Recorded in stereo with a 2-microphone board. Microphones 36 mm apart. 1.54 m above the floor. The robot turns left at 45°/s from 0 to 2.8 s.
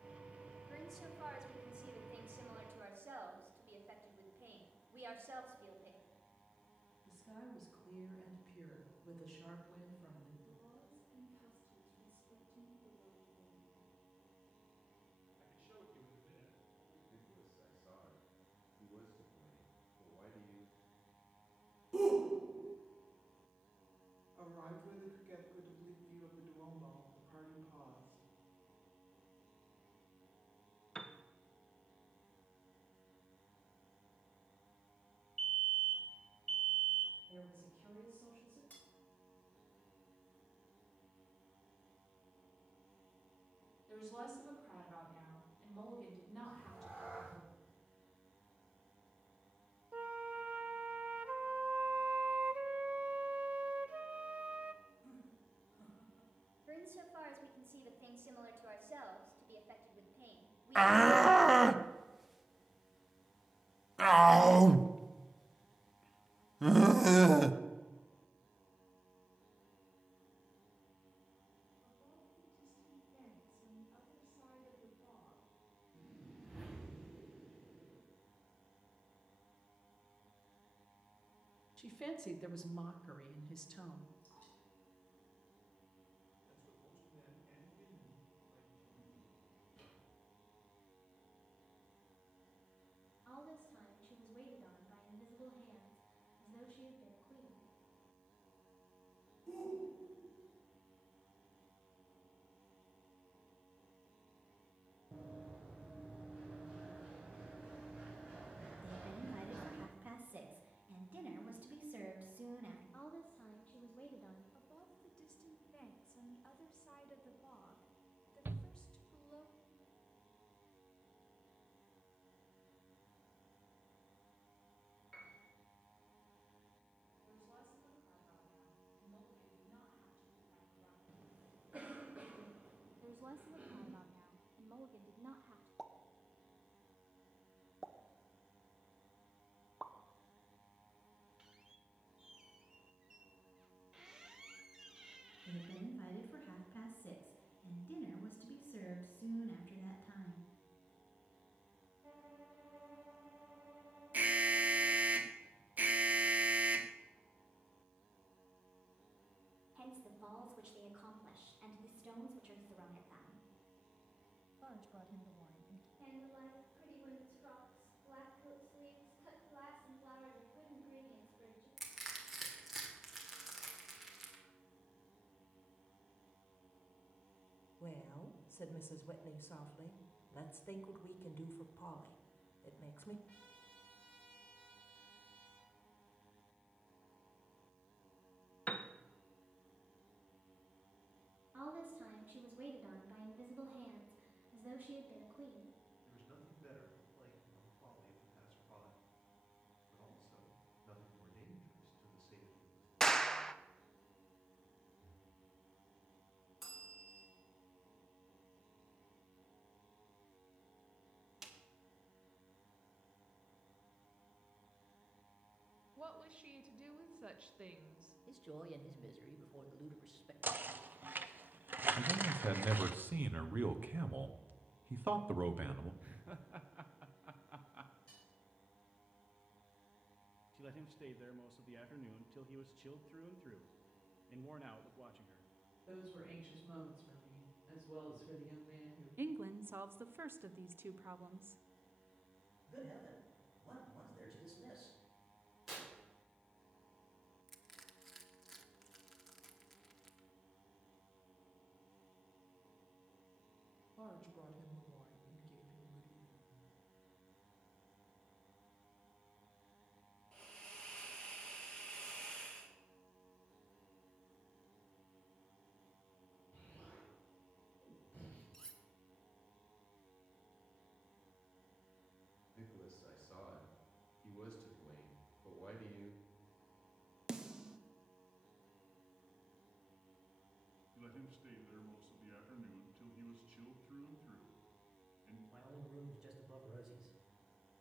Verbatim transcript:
For insofar as we conceive a thing similar to ourselves to be affected with pain, we ourselves feel pain. The sky was clear and pure, with a sharp wind from it. I can show it to you in a minute. Nicholas, I saw it. He was to blame. But why do you... Arrived where they could get a good oblique view of the Duomo, the party paused. There was a curious social system. There was less of a crowd about now, and Mulligan did not have to go. For insofar as we conceive a thing similar to ourselves to be affected with pain, we ah! Ow! She fancied there was mockery in his tone. All this time she was waited on by invisible hands, as though she had been a queen. They had been invited for half past six, and dinner was to be served soon after. All this time she was waited on. Above the distant banks on the other side of the bog, the first glow. There was less of a crowd out now, and Mulligan did not have to attack around. There was less of a crowd out now, and Mulligan did not have to. They had been invited for half past six, and dinner was to be served soon after that time. Hence the balls which they accomplish, and the stones which are thrown at them. Barge brought him the wine. Candlelight, pretty women's frocks, black coat sleeves, cut glass and flowers are good ingredients for a juice. Well, said Missus Whitney softly, let's think what we can do for Polly. It makes me... All this time she was waited on by invisible hands, as though she had been a queen. There was nothing better like Polly to pass her by, but also nothing more dangerous to the safety of the What was she to do with such things? His joy and his misery before the ludicrous spectacle. James had never seen a real camel. He thought the rope animal. She let him stay there most of the afternoon till he was chilled through and through and worn out with watching her. Those were anxious moments for me, as well as for the young man who... England solves the first of these two problems. Good heaven, what was there to dismiss? Barge brought him the wine and gave him good evening. Nicholas, I saw it. He was to blame, but why do you... Let him stay there most of the afternoon till he was chilled through and through. And my own room's just above Rosie's.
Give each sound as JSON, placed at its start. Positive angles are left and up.
{"t": 0.7, "sound": "a woman speaking", "azimuth_deg": 20, "distance_m": 2.0}
{"t": 7.1, "sound": "a woman speaking", "side_deg": 5, "distance_m": 2.5}
{"t": 10.4, "sound": "a woman speaking", "side_deg": -50, "distance_m": 6.5}
{"t": 15.4, "sound": "a man speaking", "side_deg": -30, "distance_m": 4.5}
{"t": 17.1, "sound": "a man speaking", "side_deg": 10, "distance_m": 1.9}
{"t": 21.9, "sound": "a shout", "side_deg": -15, "distance_m": 0.5}
{"t": 24.4, "sound": "a woman speaking", "side_deg": -50, "distance_m": 4.5}
{"t": 30.9, "sound": "a piano", "side_deg": 20, "distance_m": 0.8}
{"t": 35.4, "sound": "a fire alarm", "side_deg": 15, "distance_m": 0.8}
{"t": 37.3, "sound": "a woman speaking", "side_deg": -70, "distance_m": 3.5}
{"t": 38.7, "sound": "cutlery clinking", "side_deg": 45, "distance_m": 2.0}
{"t": 43.9, "sound": "a woman speaking", "side_deg": 5, "distance_m": 5.5}
{"t": 46.4, "sound": "a cat meowing", "side_deg": -45, "distance_m": 6.0}
{"t": 49.9, "sound": "a flute", "side_deg": -35, "distance_m": 0.6}
{"t": 55.0, "sound": "laughter", "side_deg": 50, "distance_m": 1.9}
{"t": 56.7, "sound": "a woman speaking", "side_deg": -80, "distance_m": 1.9}
{"t": 60.8, "sound": "a shout", "side_deg": -5, "distance_m": 0.6}
{"t": 71.8, "sound": "a woman speaking", "side_deg": 35, "distance_m": 6.0}
{"t": 75.9, "sound": "a whoosh", "side_deg": -5, "distance_m": 2.0}
{"t": 81.8, "sound": "a woman speaking", "side_deg": 15, "distance_m": 1.4}
{"t": 84.2, "sound": "dripping", "side_deg": 40, "distance_m": 5.5}
{"t": 86.5, "sound": "a man speaking", "side_deg": -35, "distance_m": 5.0}
{"t": 88.8, "sound": "a drawer", "side_deg": 10, "distance_m": 4.5}
{"t": 93.2, "sound": "a woman speaking", "side_deg": 30, "distance_m": 4.0}
{"t": 99.5, "sound": "a shout", "side_deg": 10, "distance_m": 2.0}
{"t": 105.1, "sound": "running footsteps", "side_deg": -25, "distance_m": 3.0}
{"t": 108.8, "sound": "a woman speaking", "side_deg": -45, "distance_m": 2.0}
{"t": 112.9, "sound": "a woman speaking", "side_deg": 40, "distance_m": 0.9}
{"t": 114.5, "sound": "a woman speaking", "side_deg": 20, "distance_m": 1.8}
{"t": 118.5, "sound": "a shout", "side_deg": -70, "distance_m": 0.6}
{"t": 125.1, "sound": "a piano", "side_deg": 5, "distance_m": 3.5}
{"t": 127.2, "sound": "a woman speaking", "side_deg": -45, "distance_m": 6.5}
{"t": 131.1, "sound": "a cough", "side_deg": -35, "distance_m": 1.6}
{"t": 133.0, "sound": "a woman speaking", "side_deg": -60, "distance_m": 0.6}
{"t": 135.8, "sound": "a pop", "side_deg": 0, "distance_m": 0.7}
{"t": 141.4, "sound": "a squeak", "side_deg": -15, "distance_m": 0.7}
{"t": 145.4, "sound": "a woman speaking", "side_deg": 65, "distance_m": 2.5}
{"t": 152.0, "sound": "a violin", "side_deg": -45, "distance_m": 3.0}
{"t": 154.1, "sound": "an alarm", "side_deg": -45, "distance_m": 0.7}
{"t": 159.8, "sound": "a woman speaking", "side_deg": -25, "distance_m": 3.0}
{"t": 164.6, "sound": "a woman speaking", "side_deg": -10, "distance_m": 1.7}
{"t": 166.0, "sound": "a woman speaking", "side_deg": -55, "distance_m": 5.0}
{"t": 171.8, "sound": "crushing", "side_deg": -5, "distance_m": 1.9}
{"t": 177.8, "sound": "a woman speaking", "side_deg": 80, "distance_m": 1.3}
{"t": 183.3, "sound": "a trumpet", "side_deg": 30, "distance_m": 3.0}
{"t": 188.7, "sound": "a piano", "side_deg": 40, "distance_m": 0.7}
{"t": 191.5, "sound": "a woman speaking", "side_deg": -45, "distance_m": 3.5}
{"t": 196.1, "sound": "a man speaking", "side_deg": 20, "distance_m": 3.5}
{"t": 203.0, "sound": "a clap", "side_deg": 15, "distance_m": 0.5}
{"t": 205.0, "sound": "breathing", "side_deg": -25, "distance_m": 1.7}
{"t": 206.6, "sound": "a bell", "side_deg": 0, "distance_m": 2.5}
{"t": 211.4, "sound": "a snare drum", "side_deg": -10, "distance_m": 1.3}
{"t": 216.0, "sound": "a woman speaking", "side_deg": -30, "distance_m": 0.9}
{"t": 218.3, "sound": "a man speaking", "side_deg": -5, "distance_m": 1.2}
{"t": 220.4, "sound": "knocking", "side_deg": -60, "distance_m": 0.5}
{"t": 222.0, "sound": "a man speaking", "side_deg": -60, "distance_m": 0.8}
{"t": 226.0, "sound": "laughter", "side_deg": -40, "distance_m": 0.8}
{"t": 228.1, "sound": "cutlery clinking", "side_deg": 25, "distance_m": 5.5}
{"t": 230.5, "sound": "a man speaking", "side_deg": 0, "distance_m": 0.5}
{"t": 235.9, "sound": "a woman speaking", "side_deg": -25, "distance_m": 6.0}
{"t": 239.2, "sound": "a woman speaking", "side_deg": -75, "distance_m": 0.5}
{"t": 242.7, "sound": "a man speaking", "side_deg": -15, "distance_m": 6.0}
{"t": 245.7, "sound": "tearing paper", "side_deg": 0, "distance_m": 4.5}
{"t": 247.5, "sound": "crushing", "side_deg": 5, "distance_m": 0.9}
{"t": 254.0, "sound": "a woman speaking", "side_deg": 15, "distance_m": 2.0}
{"t": 260.3, "sound": "a hiss", "side_deg": 25, "distance_m": 1.9}
{"t": 266.5, "sound": "an explosion", "side_deg": 50, "distance_m": 6.0}
{"t": 268.5, "sound": "cutlery clinking", "side_deg": 15, "distance_m": 1.0}
{"t": 272.6, "sound": "a man speaking", "side_deg": 25, "distance_m": 3.0}
{"t": 277.3, "sound": "a snare drum", "side_deg": -15, "distance_m": 0.8}
{"t": 280.9, "sound": "a man speaking", "side_deg": -40, "distance_m": 1.5}
{"t": 285.5, "sound": "a man speaking", "side_deg": -15, "distance_m": 3.0}